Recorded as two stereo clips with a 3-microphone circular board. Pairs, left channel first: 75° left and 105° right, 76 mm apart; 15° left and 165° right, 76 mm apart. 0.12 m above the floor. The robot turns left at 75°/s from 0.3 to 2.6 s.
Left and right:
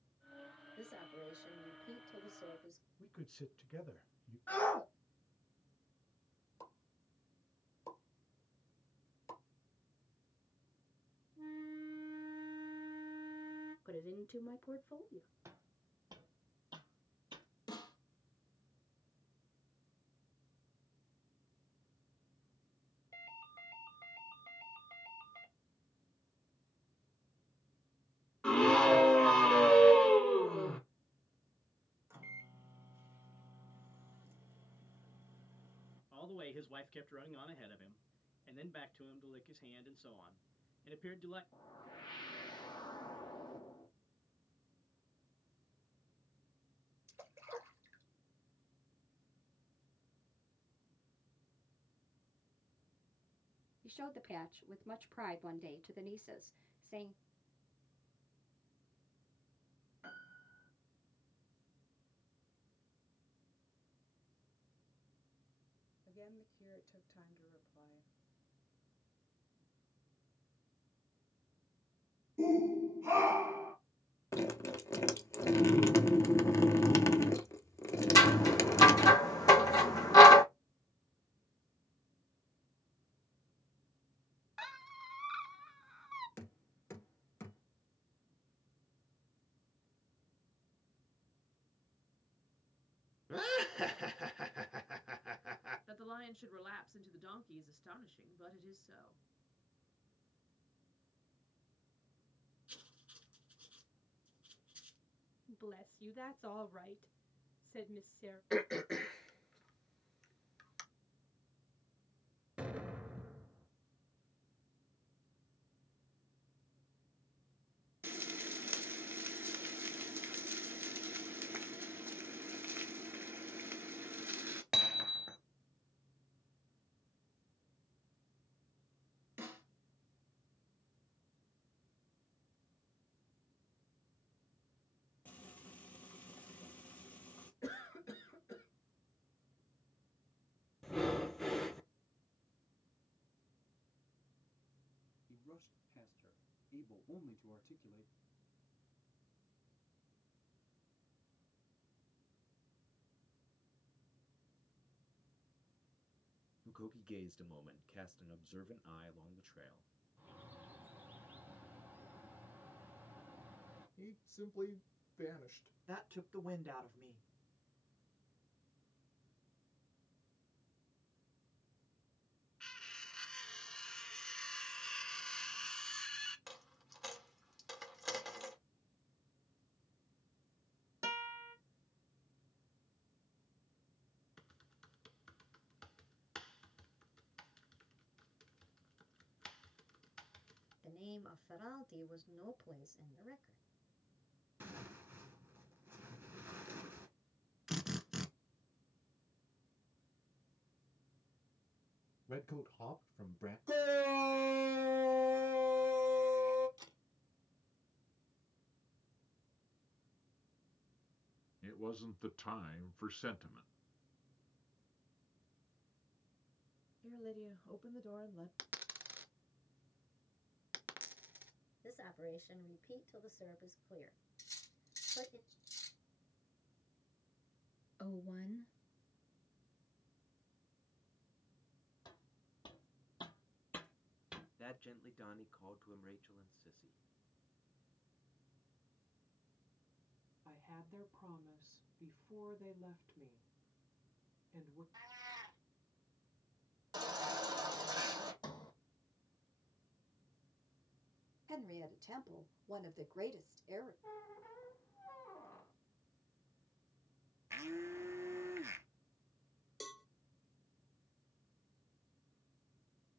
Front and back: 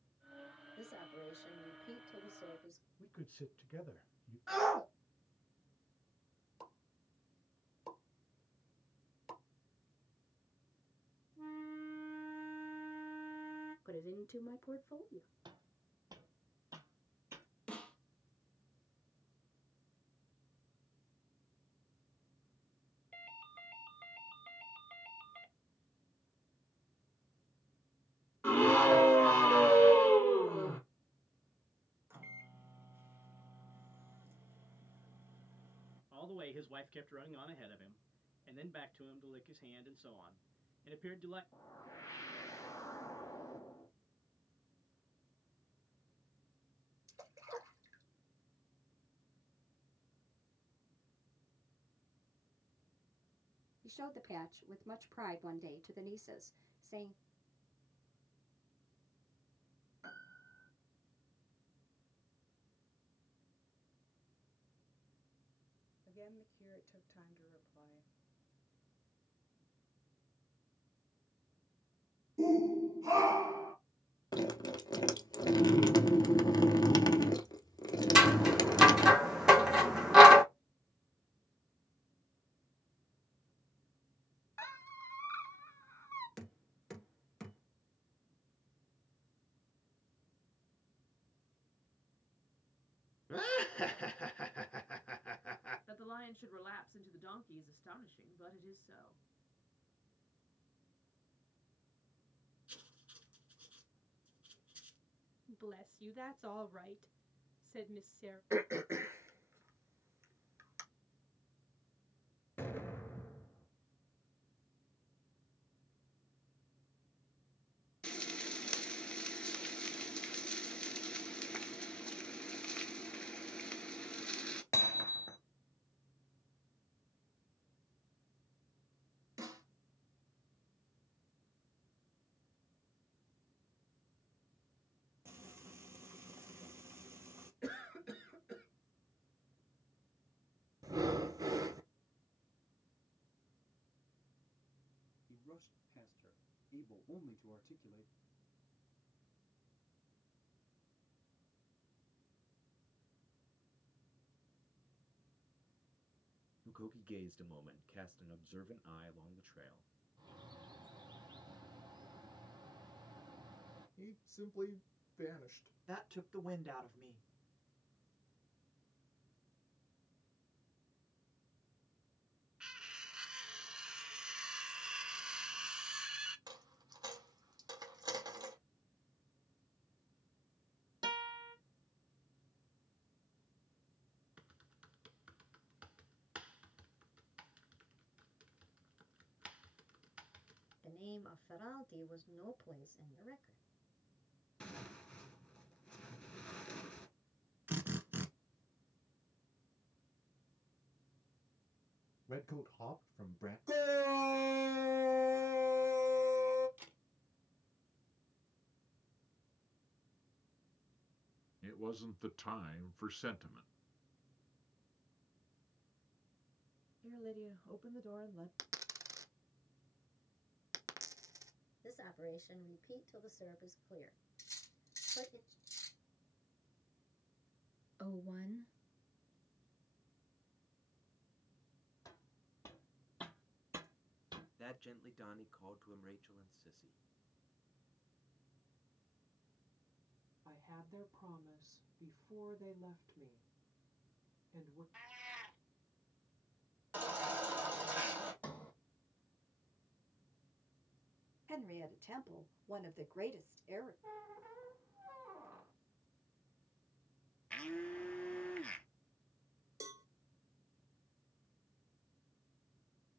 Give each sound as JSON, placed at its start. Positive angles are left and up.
{"t": 0.8, "sound": "a woman speaking", "azimuth_deg": 5, "distance_m": 2.0}
{"t": 3.0, "sound": "a man speaking", "azimuth_deg": 15, "distance_m": 1.7}
{"t": 4.5, "sound": "a shout", "azimuth_deg": 115, "distance_m": 1.7}
{"t": 6.6, "sound": "a pop", "azimuth_deg": 110, "distance_m": 2.5}
{"t": 11.4, "sound": "a flute", "azimuth_deg": -105, "distance_m": 1.3}
{"t": 13.8, "sound": "a woman speaking", "azimuth_deg": 35, "distance_m": 1.2}
{"t": 15.4, "sound": "footsteps", "azimuth_deg": -155, "distance_m": 0.8}
{"t": 17.7, "sound": "a snare drum", "azimuth_deg": 90, "distance_m": 0.9}
{"t": 23.1, "sound": "a ringtone", "azimuth_deg": 80, "distance_m": 0.8}
{"t": 28.4, "sound": "a scream", "azimuth_deg": 20, "distance_m": 1.6}
{"t": 32.1, "sound": "a microwave", "azimuth_deg": -130, "distance_m": 1.2}
{"t": 36.1, "sound": "a man speaking", "azimuth_deg": 135, "distance_m": 1.2}
{"t": 41.5, "sound": "a whoosh", "azimuth_deg": 60, "distance_m": 0.9}
{"t": 47.1, "sound": "a splash", "azimuth_deg": -145, "distance_m": 2.5}
{"t": 53.8, "sound": "a woman speaking", "azimuth_deg": -165, "distance_m": 1.7}
{"t": 60.0, "sound": "a piano", "azimuth_deg": -165, "distance_m": 2.5}
{"t": 66.1, "sound": "a woman speaking", "azimuth_deg": 55, "distance_m": 1.9}
{"t": 72.4, "sound": "a shout", "azimuth_deg": -150, "distance_m": 2.5}
{"t": 74.3, "sound": "dripping", "azimuth_deg": 30, "distance_m": 0.6}
{"t": 78.2, "sound": "scissors", "azimuth_deg": 110, "distance_m": 1.1}
{"t": 84.6, "sound": "a squeak", "azimuth_deg": -25, "distance_m": 0.6}
{"t": 86.4, "sound": "knocking", "azimuth_deg": 100, "distance_m": 1.5}
{"t": 93.3, "sound": "laughter", "azimuth_deg": -35, "distance_m": 1.1}
{"t": 95.9, "sound": "a woman speaking", "azimuth_deg": -25, "distance_m": 1.5}
{"t": 102.7, "sound": "writing", "azimuth_deg": -140, "distance_m": 1.1}
{"t": 105.5, "sound": "a woman speaking", "azimuth_deg": 125, "distance_m": 1.4}
{"t": 108.5, "sound": "throat clearing", "azimuth_deg": 160, "distance_m": 0.9}
{"t": 112.6, "sound": "an explosion", "azimuth_deg": -40, "distance_m": 1.0}
{"t": 118.0, "sound": "frying", "azimuth_deg": -60, "distance_m": 0.8}
{"t": 124.7, "sound": "hammering", "azimuth_deg": -25, "distance_m": 1.0}
{"t": 129.4, "sound": "a snare drum", "azimuth_deg": -155, "distance_m": 2.5}
{"t": 135.2, "sound": "frying", "azimuth_deg": 140, "distance_m": 1.1}
{"t": 137.6, "sound": "a cough", "azimuth_deg": 100, "distance_m": 1.6}
{"t": 140.8, "sound": "breathing", "azimuth_deg": 160, "distance_m": 0.5}
{"t": 145.3, "sound": "a man speaking", "azimuth_deg": 45, "distance_m": 2.0}
{"t": 156.7, "sound": "a man speaking", "azimuth_deg": -160, "distance_m": 1.0}
{"t": 160.2, "sound": "a bird", "azimuth_deg": -170, "distance_m": 1.2}
{"t": 164.0, "sound": "a woman speaking", "azimuth_deg": 45, "distance_m": 1.6}
{"t": 165.9, "sound": "a man speaking", "azimuth_deg": -110, "distance_m": 1.8}
{"t": 172.6, "sound": "cutlery clinking", "azimuth_deg": 135, "distance_m": 0.7}
{"t": 176.5, "sound": "a dropped coin", "azimuth_deg": 165, "distance_m": 1.3}
{"t": 181.0, "sound": "a guitar", "azimuth_deg": -155, "distance_m": 1.4}
{"t": 184.4, "sound": "typing on a keyboard", "azimuth_deg": 145, "distance_m": 1.0}
{"t": 190.8, "sound": "a woman speaking", "azimuth_deg": -35, "distance_m": 1.3}
{"t": 194.6, "sound": "tearing paper", "azimuth_deg": -60, "distance_m": 1.6}
{"t": 197.7, "sound": "a drill", "azimuth_deg": 175, "distance_m": 0.8}
{"t": 202.3, "sound": "a man speaking", "azimuth_deg": 40, "distance_m": 1.6}
{"t": 203.7, "sound": "a shout", "azimuth_deg": -145, "distance_m": 1.7}
{"t": 206.8, "sound": "a camera shutter", "azimuth_deg": -105, "distance_m": 1.8}
{"t": 211.6, "sound": "a man speaking", "azimuth_deg": 110, "distance_m": 1.1}
{"t": 217.0, "sound": "a woman speaking", "azimuth_deg": 145, "distance_m": 1.1}
{"t": 218.6, "sound": "a dropped coin", "azimuth_deg": -155, "distance_m": 0.5}
{"t": 221.8, "sound": "a woman speaking", "azimuth_deg": 35, "distance_m": 1.4}
{"t": 224.4, "sound": "cutlery clinking", "azimuth_deg": 50, "distance_m": 1.0}
{"t": 228.0, "sound": "a woman speaking", "azimuth_deg": 135, "distance_m": 1.5}
{"t": 232.1, "sound": "footsteps", "azimuth_deg": 55, "distance_m": 1.6}
{"t": 234.6, "sound": "a man speaking", "azimuth_deg": 105, "distance_m": 1.1}
{"t": 240.4, "sound": "a woman speaking", "azimuth_deg": -145, "distance_m": 2.0}
{"t": 244.9, "sound": "a cat meowing", "azimuth_deg": -90, "distance_m": 1.2}
{"t": 246.9, "sound": "a baby crying", "azimuth_deg": -100, "distance_m": 1.9}
{"t": 248.4, "sound": "a sliding door", "azimuth_deg": 85, "distance_m": 1.9}
{"t": 251.5, "sound": "a woman speaking", "azimuth_deg": -115, "distance_m": 1.9}
{"t": 254.0, "sound": "a squeak", "azimuth_deg": 130, "distance_m": 1.4}
{"t": 257.5, "sound": "a blender", "azimuth_deg": -55, "distance_m": 0.6}
{"t": 259.8, "sound": "a cowbell", "azimuth_deg": 165, "distance_m": 0.5}